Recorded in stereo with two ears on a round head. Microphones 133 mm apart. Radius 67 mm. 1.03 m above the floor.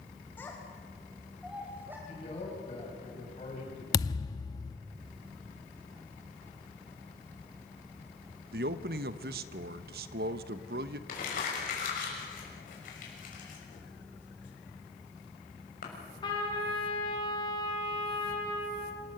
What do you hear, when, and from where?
0.4 s a child speaking: 15° left (ahead or behind), 4.5 m; by 2.0 s 15° right (ahead or behind), 5 m
2.1 s a man speaking: 40° left (ahead or behind), 7 m
3.9 s a thud: 25° left (ahead or behind), 0.6 m
8.5 s a man speaking: 70° right (ahead or behind), 0.9 m
11.1 s crumpling: 65° left (ahead or behind), 6 m
16.2 s a trumpet: 35° left (ahead or behind), 6.5 m